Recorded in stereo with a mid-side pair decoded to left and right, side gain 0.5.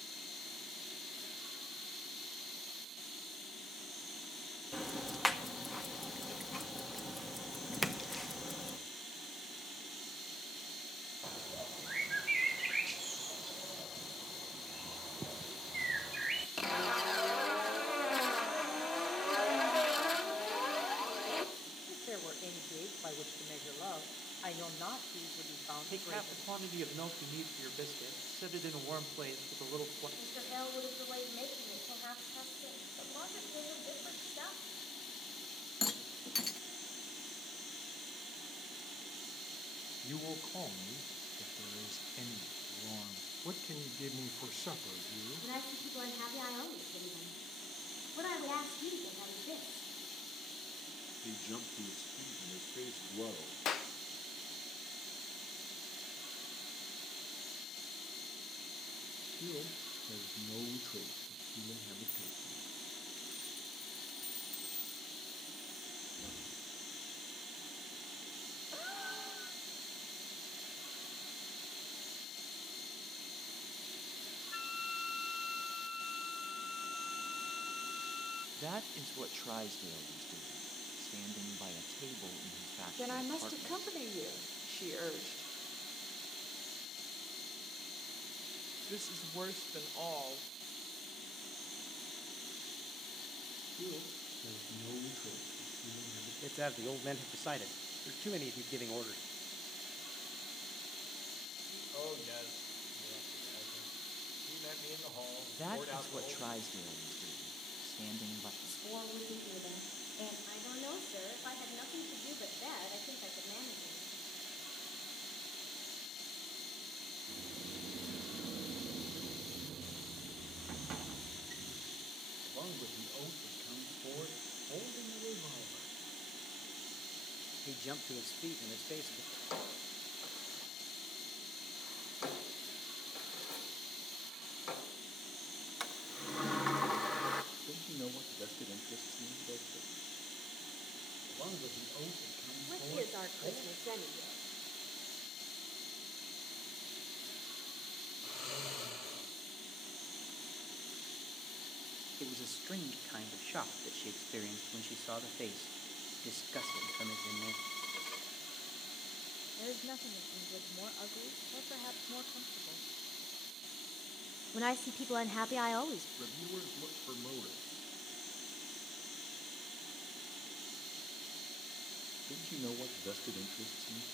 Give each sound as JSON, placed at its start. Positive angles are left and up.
{"t": 4.7, "sound": "ticking", "azimuth_deg": 10, "distance_m": 1.5}
{"t": 7.8, "sound": "a splash", "azimuth_deg": 0, "distance_m": 0.5}
{"t": 11.2, "sound": "a bird", "azimuth_deg": -25, "distance_m": 0.5}
{"t": 16.6, "sound": "a zipper", "azimuth_deg": 20, "distance_m": 1.8}
{"t": 21.9, "sound": "a woman speaking", "azimuth_deg": 35, "distance_m": 1.9}
{"t": 25.9, "sound": "a man speaking", "azimuth_deg": -65, "distance_m": 0.9}
{"t": 30.2, "sound": "a woman speaking", "azimuth_deg": 70, "distance_m": 2.5}
{"t": 35.8, "sound": "a rattle", "azimuth_deg": 20, "distance_m": 0.9}
{"t": 40.0, "sound": "a man speaking", "azimuth_deg": 20, "distance_m": 1.2}
{"t": 45.4, "sound": "a woman speaking", "azimuth_deg": 70, "distance_m": 3.0}
{"t": 51.2, "sound": "a man speaking", "azimuth_deg": 40, "distance_m": 1.4}
{"t": 53.6, "sound": "a clap", "azimuth_deg": 55, "distance_m": 0.8}
{"t": 59.4, "sound": "a man speaking", "azimuth_deg": 15, "distance_m": 1.1}
{"t": 62.1, "sound": "a dropped coin", "azimuth_deg": 25, "distance_m": 1.4}
{"t": 66.2, "sound": "an explosion", "azimuth_deg": 20, "distance_m": 1.7}
{"t": 68.7, "sound": "a gasp", "azimuth_deg": 5, "distance_m": 1.6}
{"t": 74.5, "sound": "a flute", "azimuth_deg": 30, "distance_m": 0.7}
{"t": 78.6, "sound": "a man speaking", "azimuth_deg": -35, "distance_m": 0.7}
{"t": 83.0, "sound": "a woman speaking", "azimuth_deg": -10, "distance_m": 1.4}
{"t": 88.9, "sound": "a woman speaking", "azimuth_deg": -25, "distance_m": 0.8}
{"t": 93.8, "sound": "a man speaking", "azimuth_deg": 60, "distance_m": 2.5}
{"t": 96.4, "sound": "a man speaking", "azimuth_deg": -10, "distance_m": 0.7}
{"t": 101.7, "sound": "a man speaking", "azimuth_deg": 60, "distance_m": 2.5}
{"t": 105.5, "sound": "a man speaking", "azimuth_deg": 5, "distance_m": 0.8}
{"t": 108.6, "sound": "a woman speaking", "azimuth_deg": 65, "distance_m": 2.5}
{"t": 110.5, "sound": "a woman speaking", "azimuth_deg": 70, "distance_m": 2.5}
{"t": 117.3, "sound": "a sliding door", "azimuth_deg": -60, "distance_m": 0.8}
{"t": 122.5, "sound": "a man speaking", "azimuth_deg": -70, "distance_m": 1.1}
{"t": 127.7, "sound": "a man speaking", "azimuth_deg": 25, "distance_m": 0.6}
{"t": 129.3, "sound": "a drawer", "azimuth_deg": 65, "distance_m": 2.5}
{"t": 135.8, "sound": "a sliding door", "azimuth_deg": 5, "distance_m": 1.3}
{"t": 137.7, "sound": "a man speaking", "azimuth_deg": 5, "distance_m": 1.3}
{"t": 141.3, "sound": "a man speaking", "azimuth_deg": -65, "distance_m": 1.2}
{"t": 142.7, "sound": "a woman speaking", "azimuth_deg": -55, "distance_m": 1.0}
{"t": 148.2, "sound": "snoring", "azimuth_deg": 70, "distance_m": 2.5}
{"t": 152.2, "sound": "a man speaking", "azimuth_deg": -20, "distance_m": 1.0}
{"t": 156.5, "sound": "a violin", "azimuth_deg": 10, "distance_m": 1.3}
{"t": 159.6, "sound": "a woman speaking", "azimuth_deg": 65, "distance_m": 0.6}
{"t": 164.5, "sound": "a woman speaking", "azimuth_deg": 10, "distance_m": 0.6}
{"t": 166.2, "sound": "a man speaking", "azimuth_deg": 20, "distance_m": 1.4}
{"t": 172.3, "sound": "a man speaking", "azimuth_deg": -15, "distance_m": 1.1}